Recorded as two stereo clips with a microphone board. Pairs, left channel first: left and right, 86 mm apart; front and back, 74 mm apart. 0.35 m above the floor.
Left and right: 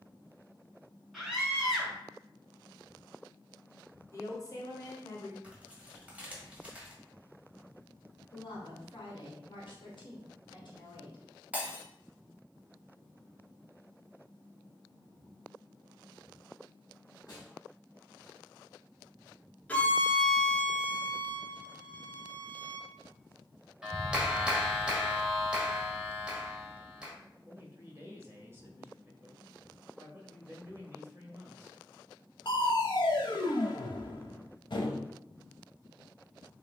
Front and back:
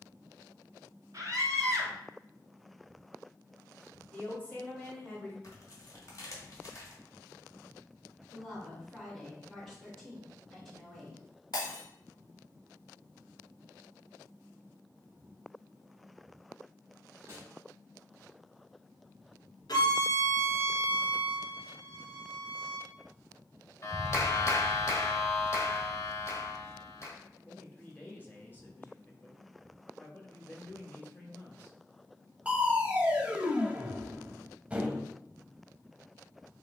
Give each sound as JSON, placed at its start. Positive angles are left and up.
{"t": 1.1, "sound": "a scream", "azimuth_deg": 175, "distance_m": 1.3}
{"t": 4.1, "sound": "a woman speaking", "azimuth_deg": 60, "distance_m": 1.8}
{"t": 5.4, "sound": "tearing paper", "azimuth_deg": -20, "distance_m": 1.6}
{"t": 8.3, "sound": "a woman speaking", "azimuth_deg": 95, "distance_m": 2.0}
{"t": 11.5, "sound": "breaking glass", "azimuth_deg": -20, "distance_m": 1.4}
{"t": 17.3, "sound": "a snare drum", "azimuth_deg": 125, "distance_m": 1.9}
{"t": 19.7, "sound": "a violin", "azimuth_deg": 15, "distance_m": 1.1}
{"t": 23.8, "sound": "a clap", "azimuth_deg": -15, "distance_m": 1.1}
{"t": 27.4, "sound": "a man speaking", "azimuth_deg": -50, "distance_m": 1.3}
{"t": 32.5, "sound": "crushing", "azimuth_deg": 110, "distance_m": 0.6}